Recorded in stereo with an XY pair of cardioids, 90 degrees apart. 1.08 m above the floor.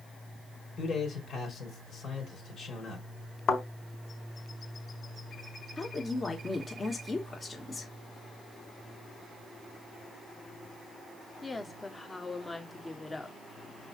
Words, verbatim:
Two days had passed since the scientist had shown up. How would you like me to ask you questions? Yes, but how am I to give it up?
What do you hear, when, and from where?
0.8 s a man speaking: 65° left, 4 m
3.5 s a thud: 70° left, 3.5 m
5.8 s a woman speaking: 35° left, 2 m
11.4 s a woman speaking: 25° left, 1.9 m